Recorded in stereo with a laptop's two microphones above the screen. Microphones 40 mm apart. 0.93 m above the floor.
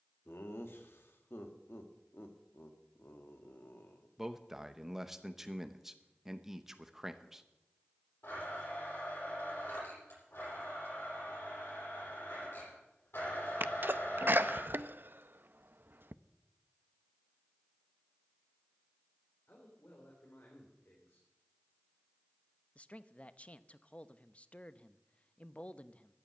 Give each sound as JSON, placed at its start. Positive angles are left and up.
{"t": 0.2, "sound": "laughter", "side_deg": 70, "distance_m": 1.8}
{"t": 4.2, "sound": "a man speaking", "side_deg": -10, "distance_m": 0.7}
{"t": 8.2, "sound": "a blender", "side_deg": 80, "distance_m": 9.0}
{"t": 13.6, "sound": "a sneeze", "side_deg": -55, "distance_m": 0.6}
{"t": 19.5, "sound": "a man speaking", "side_deg": 80, "distance_m": 3.5}
{"t": 22.8, "sound": "a man speaking", "side_deg": 35, "distance_m": 0.8}